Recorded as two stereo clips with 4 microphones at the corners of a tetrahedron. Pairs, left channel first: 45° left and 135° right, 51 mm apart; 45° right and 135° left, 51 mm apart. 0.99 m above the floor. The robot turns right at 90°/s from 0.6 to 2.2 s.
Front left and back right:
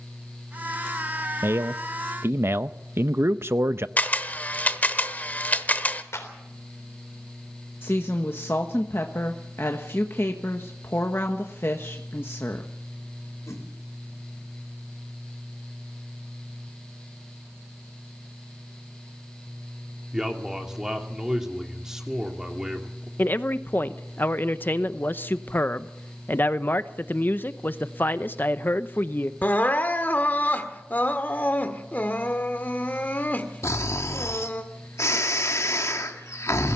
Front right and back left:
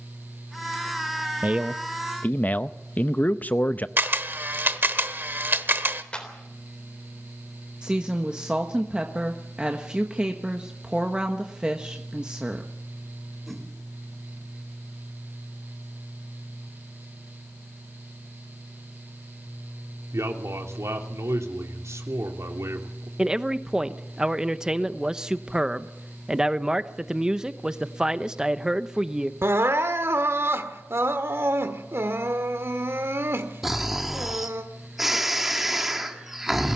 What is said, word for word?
Male, female, in groups or just. Season with salt and pepper, add a few capers, pour around the fish, and serve. The outlaws laughed noisily and swore by way of... In every point, our entertainment was superb, and I remarked that the music was the finest I had heard for years.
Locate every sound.
1.4 s a man speaking: 170° right, 0.6 m; by 3.9 s 100° right, 0.6 m
4.0 s a camera shutter: 95° left, 1.0 m
6.1 s a clap: 20° left, 3.5 m
7.8 s a woman speaking: 65° left, 1.4 m
13.5 s a whoosh: 40° left, 3.5 m
20.1 s a man speaking: 145° left, 3 m
23.2 s a man speaking: 65° left, 0.8 m
29.4 s crying: 100° left, 1.6 m
33.6 s snoring: 50° left, 1.9 m